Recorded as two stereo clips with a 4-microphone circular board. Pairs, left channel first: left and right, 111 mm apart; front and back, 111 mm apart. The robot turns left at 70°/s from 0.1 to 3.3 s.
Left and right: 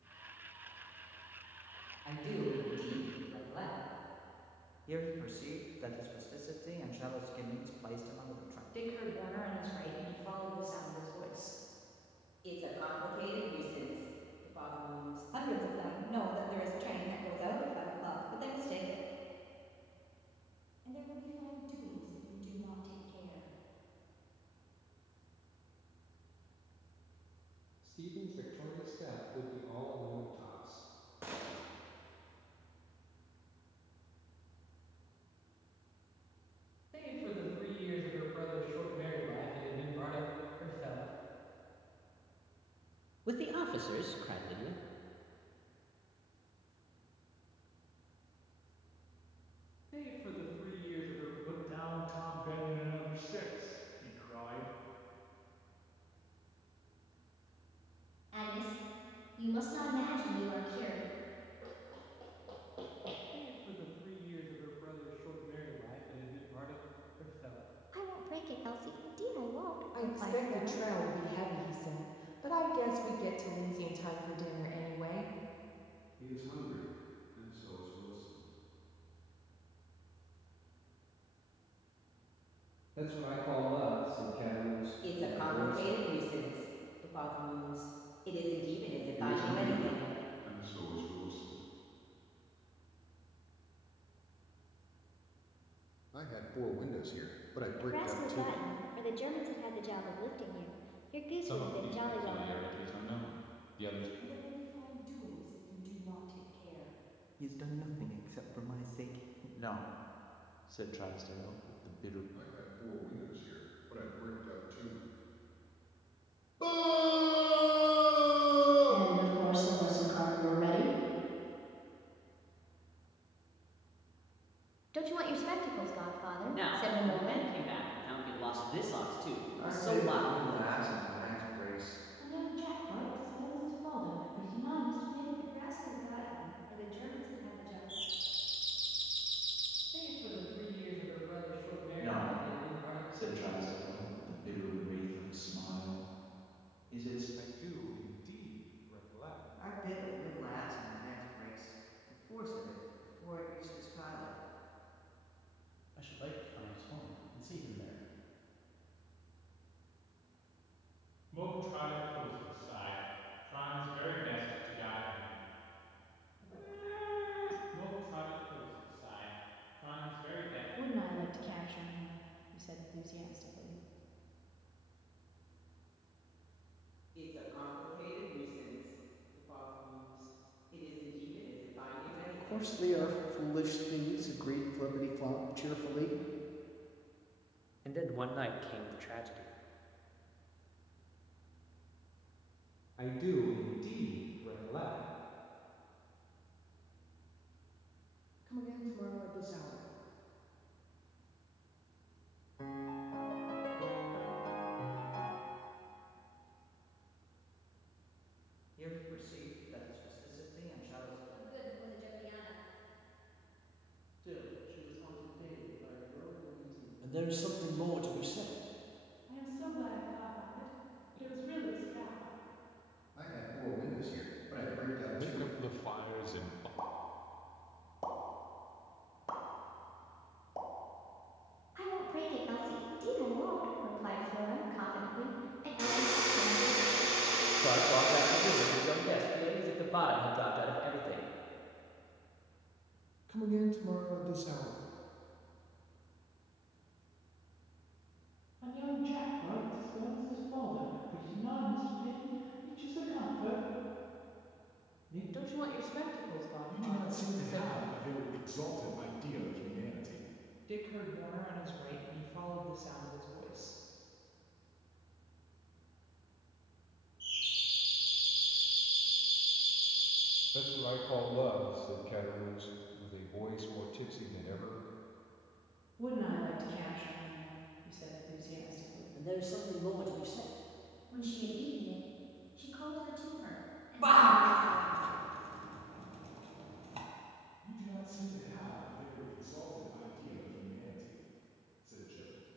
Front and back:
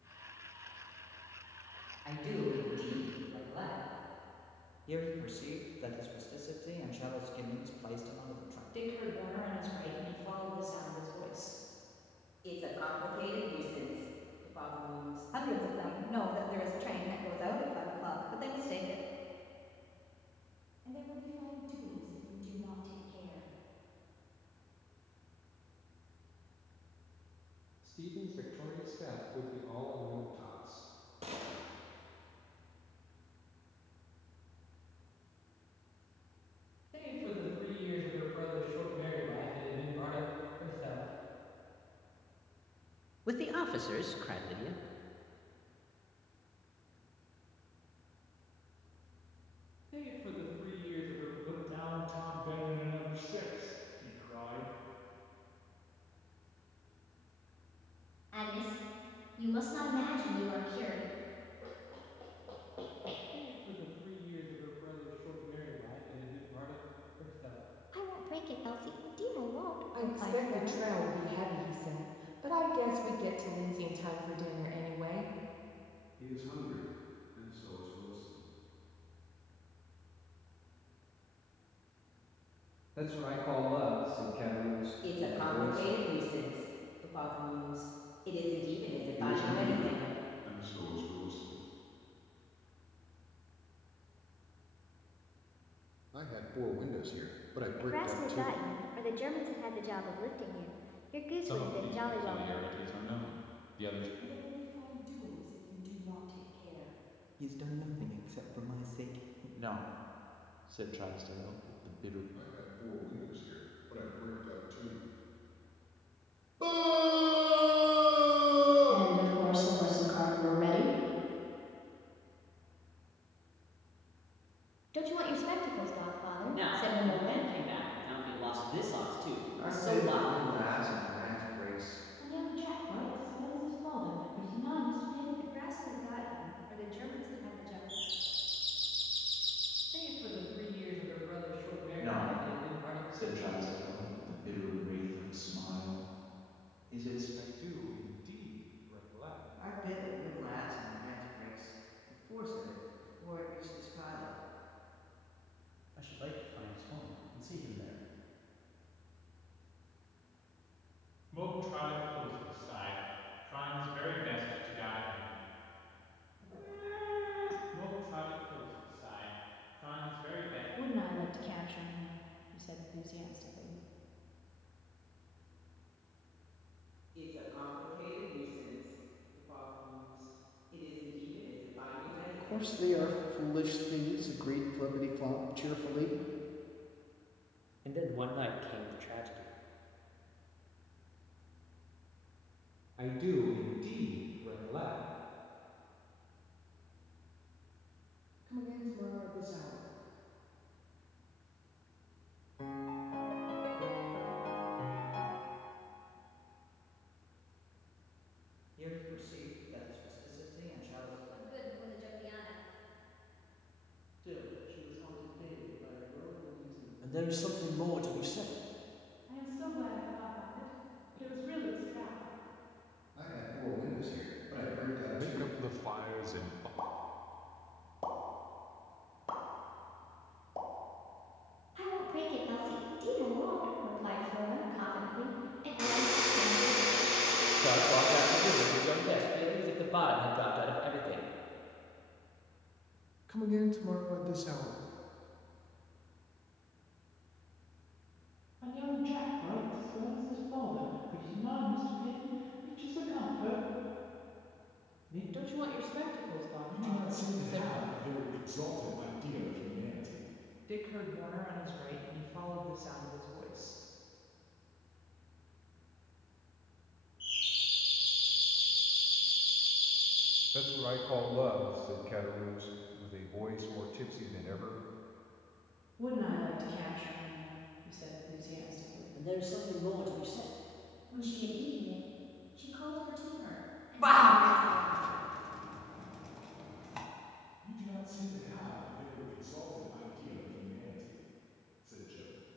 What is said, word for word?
I do indeed. Like what? Here he perceived that his resistivity and shallow skimmings placed him under the trap. Dick heard Warner on his right, and he followed the sound of his voice. It's a complicated nuisance. The father moaned. Hundreds of them know that there is a train that goes out at five o'clock, but they will stay there. And there will be five duels if we do not take care. Stephen's victorious step would be all aluminum tops. Save for the three years of her brother's short married life, it had been part of herself. With the officers, cried Lydia. Save for the three years of her... Put down Tom Benton and number six, he cried. Agnes, you must not imagine you are cured. Save for the three years of her brother's short married life, it had been part of herself. I won't break it, Elsie. Indeed I won't. I expect the trail will be heavy, he said. But I guess we get to Lindsay in time for dinner anyway. He is hungry, and so is Wilson. That's what I call luck, said Cattarose. It's a complicated nuisance, the father moans. It isn't even as if he I know hungry, anything of it. And so is Wilson. I had four windows here, but I bricked up two. Grass would gotten, or the Germans had had the job of lifting you. Your goose Some would have been jolly well. Some of these peculiarities are known. The others. And there will be five duels if we do not take care. He's done nothing except for my sake. No, said Trisdale with the bitter. I had four windows here, but I bricked up two. And of course, the horse and cart were ready. Don't you want your spectacles, Godfather? No, said Minerva. The men came back and found he had lost this ox too. I so made one glass and wax brace. And the other jack boots. Where was his father? My pretty man, Mister Pym? Grass would have gotten, or the Germans had had the job. Save for the three years of her brother's short married no, life, it had been part of... said Trisdale with the bitter wraith of a smile. He said, I do indeed recollect. I read the little glass and wax brace, the force of it, before it reached its pilot. I should like to find his home and see him there. Murgatroyd close at his side, trying his very best to guide him. Murgatroyd close at his side, trying his very best. Wouldn't I like to capture him? He said enthusiastically. It's a complicated nuisance, the father moans. It isn't even as if I knew anything. Of course they are foolish things, agreed Flippity-Flop cheerfully. And then one night came the tragedy. I do indeed recollect. Come again tomorrow at this hour. Here he perceived that his rusticity and shallow... No good before the Georgiana. Still, she was haunted daily by whirlwinds and... And there is something more to be said. I am so glad I thought about it, but it was really the scow. I had four windows here, but I bricked up two. Pick up the fires and... I won't break it, Elsie. Indeed I won't, replied Flora confidently, and Agnes timidly. Clark walked out of the room with his young guest, feeling as if the bottom had dropped out of everything. Come again tomorrow at this hour. And young Jack writes as well as his father, my pretty man, Mister Pym, which is a comfort. Don't you want your spectacles, Godfather? You do not seem to have a very exalted ideal of humanity. Dick heard Warner on his right, and he followed the sound of his voice. That's what I call love, said Cattarose, with a voice more tipsy than ever. Wouldn't I like to capture him? He said enthusiastically. And there is something more to be said. When she had eaten it, she called her to her. And you do not seem to have a very exalted ideal of humanity, said Joe.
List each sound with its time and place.
2.0 s a man speaking: 80° right, 2 m; by 3.8 s 170° right, 2 m
4.9 s a man speaking: 20° right, 0.8 m
8.7 s a woman speaking: 15° left, 1.2 m
12.4 s a woman speaking: 65° right, 2 m
15.3 s a woman speaking: 70° right, 1.2 m
20.9 s a woman speaking: 115° right, 2 m
27.8 s a man speaking: 70° right, 0.8 m
31.2 s a gunshot: 160° right, 0.6 m
36.9 s a man speaking: 15° right, 1.6 m
43.3 s a man speaking: 90° right, 0.6 m
49.9 s a man speaking: 30° left, 1.5 m
51.5 s a man speaking: 165° left, 2 m
58.3 s a woman speaking: 65° right, 2.5 m
61.6 s running footsteps: 130° right, 1.8 m; by 63.2 s 115° right, 2.5 m
63.3 s a man speaking: straight ahead, 0.8 m
67.9 s a woman speaking: 40° right, 0.5 m
69.9 s a woman speaking: 140° left, 0.8 m
76.2 s a man speaking: 70° right, 1.6 m
83.0 s a man speaking: 85° right, 0.9 m
85.0 s a woman speaking: 20° left, 1.0 m
89.2 s a man speaking: 15° right, 1.4 m
96.1 s a man speaking: 140° left, 0.6 m
97.8 s a woman speaking: 70° left, 0.6 m
101.5 s a man speaking: 45° left, 0.8 m
104.2 s a woman speaking: 170° left, 2.5 m
107.4 s a man speaking: 160° right, 0.6 m
109.6 s a man speaking: 140° left, 0.5 m
112.3 s a man speaking: 20° right, 1.6 m
116.6 s a scream: 135° left, 0.8 m
118.9 s a woman speaking: 85° right, 2 m
124.9 s a woman speaking: 5° right, 0.8 m
126.5 s a man speaking: 175° left, 0.8 m
129.6 s a man speaking: 130° right, 1.4 m
132.2 s a woman speaking: 40° right, 1.1 m
135.4 s a woman speaking: 90° right, 2.0 m
137.9 s a doorbell: 170° right, 0.6 m
139.9 s a man speaking: 90° right, 2 m
142.0 s a man speaking: 125° right, 2 m
147.4 s a man speaking: 140° left, 0.8 m
149.6 s a man speaking: 155° left, 1.3 m
156.0 s a man speaking: 140° left, 0.9 m
161.3 s a man speaking: 85° right, 2.5 m
166.4 s a cat meowing: 150° left, 0.7 m
167.7 s a man speaking: 115° right, 1.0 m
170.8 s a woman speaking: 40° right, 0.8 m
177.2 s a woman speaking: 155° right, 1.4 m
182.1 s a man speaking: 35° left, 0.5 m
187.8 s a man speaking: straight behind, 0.5 m
193.0 s a man speaking: 140° left, 0.6 m
198.5 s a man speaking: 170° left, 0.7 m
202.6 s a piano: 40° left, 0.8 m
208.8 s a man speaking: 170° left, 1.2 m
211.3 s a woman speaking: 80° right, 1.8 m
214.2 s a woman speaking: 40° right, 2 m
217.0 s a man speaking: 55° right, 0.8 m
219.3 s a woman speaking: 110° right, 2 m
223.2 s a man speaking: 170° left, 1.9 m
225.1 s a man speaking: 125° left, 0.5 m
226.8 s a pop: 40° left, 0.9 m
231.8 s a woman speaking: 160° right, 1.0 m
235.8 s a buzzer: 100° right, 2 m
237.6 s a man speaking: 35° left, 0.9 m
243.3 s a man speaking: 90° right, 0.7 m
248.6 s a woman speaking: 75° right, 1.6 m
255.3 s a woman speaking: 145° left, 0.9 m
256.7 s a man speaking: 175° left, 1.4 m
260.7 s a woman speaking: 110° right, 0.9 m
267.2 s a doorbell: 40° right, 1.6 m
270.5 s a man speaking: 110° left, 0.7 m
276.0 s a woman speaking: 135° right, 1.8 m
279.1 s a man speaking: 30° left, 0.6 m
281.1 s a woman speaking: 165° right, 2.5 m
284.0 s a shout: 95° right, 0.7 m
287.6 s a man speaking: 90° right, 2 m